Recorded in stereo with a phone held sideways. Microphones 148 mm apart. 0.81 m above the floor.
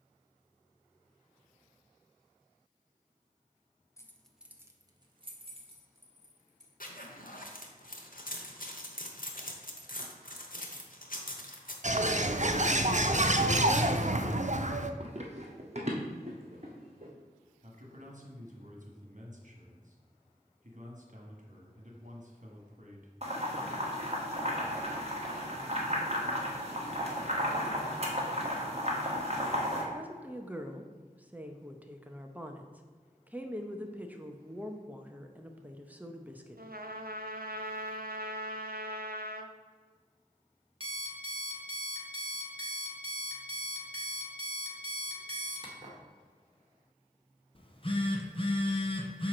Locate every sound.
4.0 s keys jangling: 20° left (ahead or behind), 0.7 m; by 6.7 s 55° right (ahead or behind), 2 m
6.8 s a zipper: 70° left (ahead or behind), 1.1 m
11.8 s a bird: 55° right (ahead or behind), 0.5 m
15.0 s running footsteps: 45° right (ahead or behind), 1.1 m; by 17.1 s 40° right (ahead or behind), 2.5 m
17.6 s a man speaking: 55° right (ahead or behind), 1.6 m
23.2 s boiling: 45° right (ahead or behind), 1.4 m
29.9 s a woman speaking: 10° right (ahead or behind), 0.6 m
36.6 s a trumpet: 85° right, 0.6 m
40.8 s an alarm clock: 40° right (ahead or behind), 1.6 m
47.5 s a phone buzzing: 35° left (ahead or behind), 1.0 m